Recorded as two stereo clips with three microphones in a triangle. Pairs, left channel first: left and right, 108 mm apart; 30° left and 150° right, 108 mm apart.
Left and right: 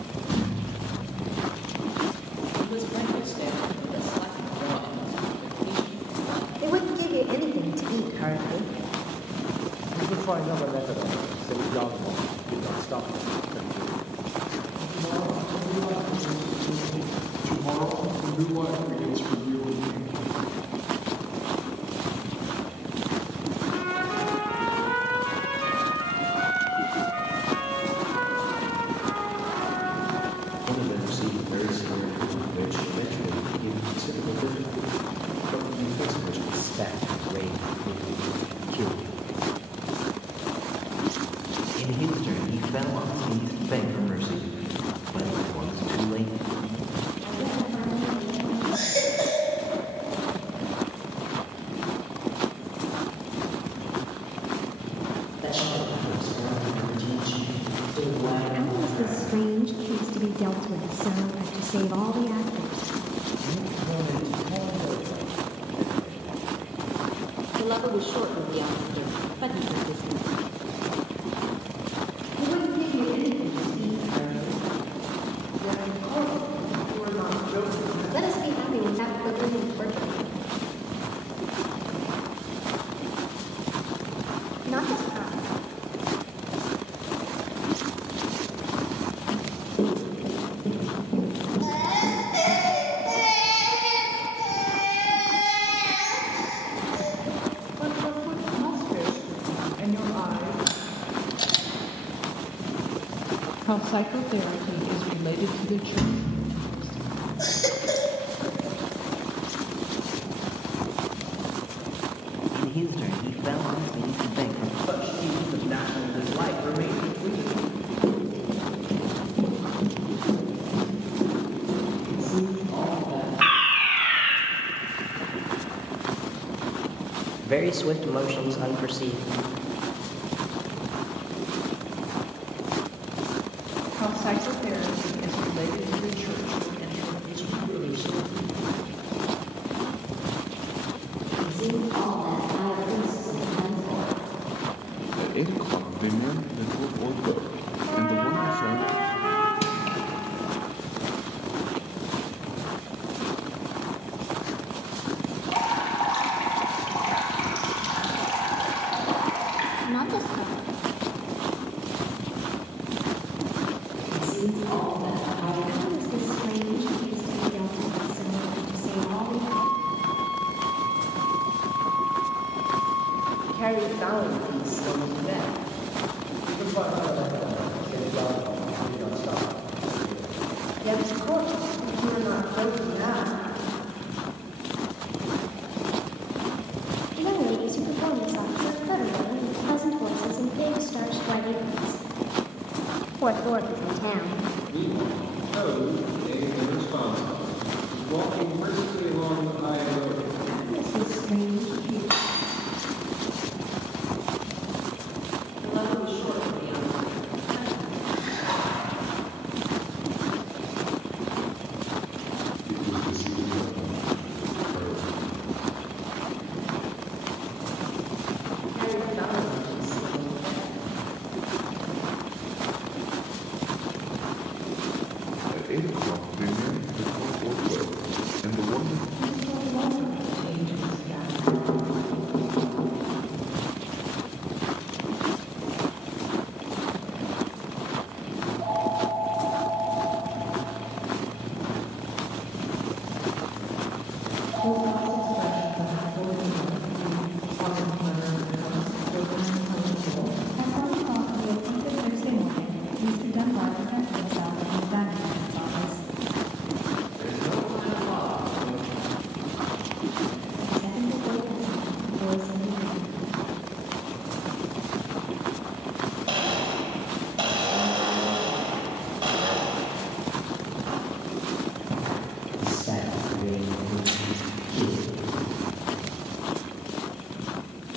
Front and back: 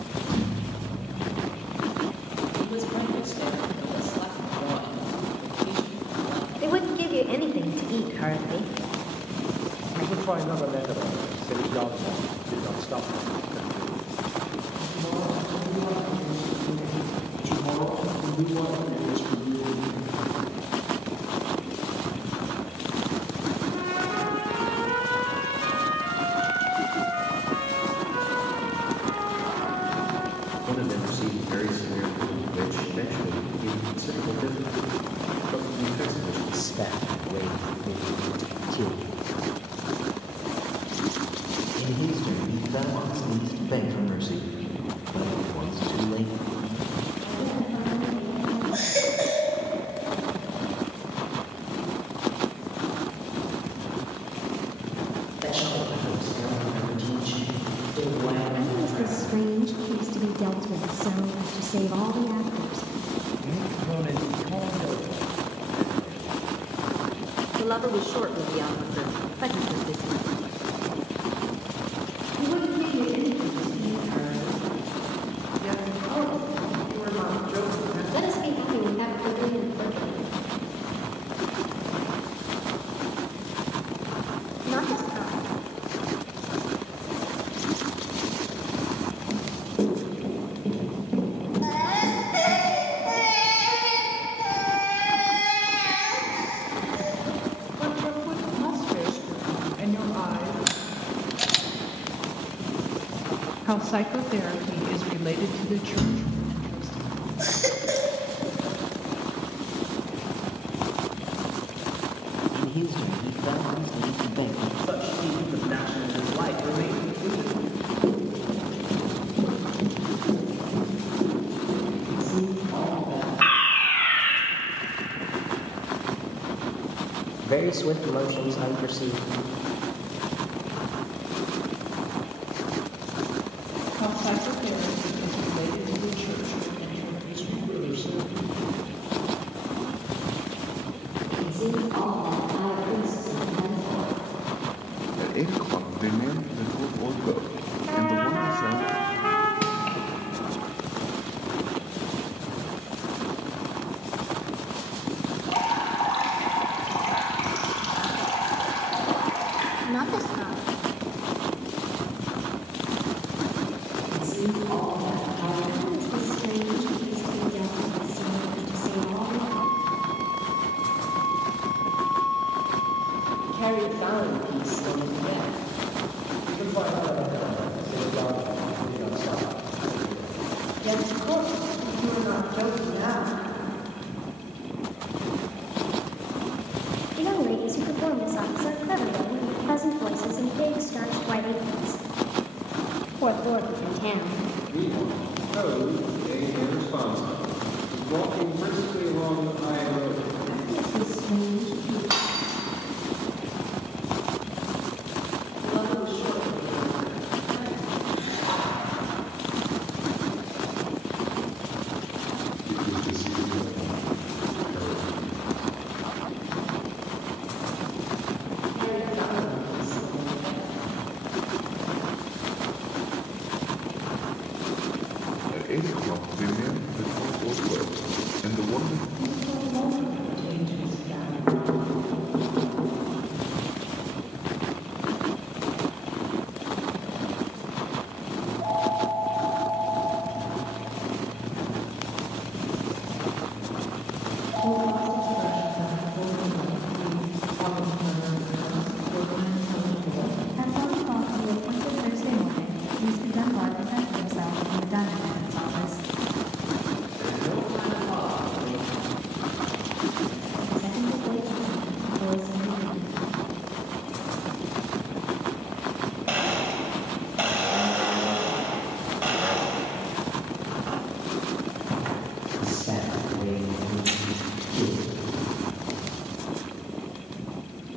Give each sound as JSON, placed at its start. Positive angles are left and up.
{"t": 0.3, "sound": "a thud", "azimuth_deg": 80, "distance_m": 3.5}
{"t": 2.6, "sound": "a man speaking", "azimuth_deg": 55, "distance_m": 1.1}
{"t": 6.6, "sound": "a woman speaking", "azimuth_deg": -40, "distance_m": 0.6}
{"t": 9.9, "sound": "a man speaking", "azimuth_deg": 135, "distance_m": 0.6}
{"t": 14.8, "sound": "a woman speaking", "azimuth_deg": -145, "distance_m": 2.5}
{"t": 17.3, "sound": "a woman speaking", "azimuth_deg": 15, "distance_m": 1.4}
{"t": 23.7, "sound": "a trumpet", "azimuth_deg": -160, "distance_m": 2.0}
{"t": 30.7, "sound": "a man speaking", "azimuth_deg": 95, "distance_m": 1.2}
{"t": 36.5, "sound": "a man speaking", "azimuth_deg": -20, "distance_m": 0.6}
{"t": 41.8, "sound": "a man speaking", "azimuth_deg": 25, "distance_m": 1.0}
{"t": 47.2, "sound": "a woman speaking", "azimuth_deg": 30, "distance_m": 1.7}
{"t": 48.7, "sound": "a baby crying", "azimuth_deg": 145, "distance_m": 2.5}
{"t": 55.4, "sound": "a man speaking", "azimuth_deg": 130, "distance_m": 3.0}
{"t": 58.5, "sound": "a woman speaking", "azimuth_deg": -165, "distance_m": 0.5}
{"t": 63.4, "sound": "a man speaking", "azimuth_deg": -85, "distance_m": 0.8}
{"t": 67.6, "sound": "a woman speaking", "azimuth_deg": -90, "distance_m": 0.5}
{"t": 72.4, "sound": "a woman speaking", "azimuth_deg": 155, "distance_m": 1.5}
{"t": 75.6, "sound": "a woman speaking", "azimuth_deg": 135, "distance_m": 2.5}
{"t": 78.1, "sound": "a woman speaking", "azimuth_deg": 30, "distance_m": 1.2}
{"t": 84.6, "sound": "a woman speaking", "azimuth_deg": -30, "distance_m": 0.7}
{"t": 89.3, "sound": "running footsteps", "azimuth_deg": 135, "distance_m": 3.5}
{"t": 91.6, "sound": "a baby crying", "azimuth_deg": 100, "distance_m": 1.0}
{"t": 97.8, "sound": "a woman speaking", "azimuth_deg": -75, "distance_m": 0.9}
{"t": 100.7, "sound": "a camera shutter", "azimuth_deg": 120, "distance_m": 0.5}
{"t": 103.7, "sound": "a woman speaking", "azimuth_deg": 125, "distance_m": 0.5}
{"t": 106.0, "sound": "a thud", "azimuth_deg": -170, "distance_m": 2.0}
{"t": 107.4, "sound": "a baby crying", "azimuth_deg": 145, "distance_m": 0.6}
{"t": 112.5, "sound": "a man speaking", "azimuth_deg": 25, "distance_m": 0.5}
{"t": 114.8, "sound": "a man speaking", "azimuth_deg": 155, "distance_m": 1.0}
{"t": 117.5, "sound": "running footsteps", "azimuth_deg": 125, "distance_m": 0.9}
{"t": 121.9, "sound": "a woman speaking", "azimuth_deg": 145, "distance_m": 3.0}
{"t": 123.4, "sound": "a fire alarm", "azimuth_deg": -5, "distance_m": 1.1}
{"t": 127.4, "sound": "a man speaking", "azimuth_deg": 0, "distance_m": 0.7}
{"t": 134.0, "sound": "a woman speaking", "azimuth_deg": 30, "distance_m": 1.4}
{"t": 137.2, "sound": "a man speaking", "azimuth_deg": -130, "distance_m": 1.1}
{"t": 141.3, "sound": "a woman speaking", "azimuth_deg": -170, "distance_m": 2.5}
{"t": 145.2, "sound": "a man speaking", "azimuth_deg": 80, "distance_m": 0.5}
{"t": 147.9, "sound": "a trumpet", "azimuth_deg": 120, "distance_m": 1.7}
{"t": 149.6, "sound": "crushing", "azimuth_deg": 105, "distance_m": 0.8}
{"t": 155.5, "sound": "dripping", "azimuth_deg": 55, "distance_m": 1.8}
{"t": 159.8, "sound": "a woman speaking", "azimuth_deg": 125, "distance_m": 0.5}
{"t": 164.0, "sound": "a woman speaking", "azimuth_deg": 160, "distance_m": 3.0}
{"t": 165.7, "sound": "a woman speaking", "azimuth_deg": -165, "distance_m": 1.6}
{"t": 169.5, "sound": "a flute", "azimuth_deg": 75, "distance_m": 1.4}
{"t": 173.4, "sound": "a woman speaking", "azimuth_deg": 20, "distance_m": 1.1}
{"t": 176.4, "sound": "a man speaking", "azimuth_deg": 75, "distance_m": 2.5}
{"t": 180.8, "sound": "a woman speaking", "azimuth_deg": -140, "distance_m": 1.9}
{"t": 187.2, "sound": "a woman speaking", "azimuth_deg": 90, "distance_m": 0.9}
{"t": 193.2, "sound": "a woman speaking", "azimuth_deg": 30, "distance_m": 0.6}
{"t": 194.7, "sound": "a man speaking", "azimuth_deg": 95, "distance_m": 2.0}
{"t": 200.5, "sound": "a woman speaking", "azimuth_deg": 15, "distance_m": 1.1}
{"t": 202.1, "sound": "breaking glass", "azimuth_deg": 160, "distance_m": 1.6}
{"t": 205.6, "sound": "a woman speaking", "azimuth_deg": 70, "distance_m": 2.5}
{"t": 208.1, "sound": "a splash", "azimuth_deg": 40, "distance_m": 3.0}
{"t": 212.7, "sound": "a man speaking", "azimuth_deg": 70, "distance_m": 1.7}
{"t": 218.6, "sound": "a woman speaking", "azimuth_deg": 45, "distance_m": 2.0}
{"t": 225.5, "sound": "a man speaking", "azimuth_deg": -35, "distance_m": 0.6}
{"t": 229.2, "sound": "a woman speaking", "azimuth_deg": 165, "distance_m": 3.5}
{"t": 231.5, "sound": "knocking", "azimuth_deg": 130, "distance_m": 0.9}
{"t": 238.4, "sound": "a phone ringing", "azimuth_deg": -135, "distance_m": 1.4}
{"t": 244.6, "sound": "a woman speaking", "azimuth_deg": 65, "distance_m": 1.3}
{"t": 250.6, "sound": "a woman speaking", "azimuth_deg": -105, "distance_m": 1.1}
{"t": 257.2, "sound": "a man speaking", "azimuth_deg": 155, "distance_m": 1.7}
{"t": 260.6, "sound": "a woman speaking", "azimuth_deg": -115, "distance_m": 1.0}
{"t": 266.3, "sound": "a blender", "azimuth_deg": -85, "distance_m": 0.8}
{"t": 272.6, "sound": "a man speaking", "azimuth_deg": 155, "distance_m": 1.9}
{"t": 274.0, "sound": "tearing paper", "azimuth_deg": -135, "distance_m": 0.8}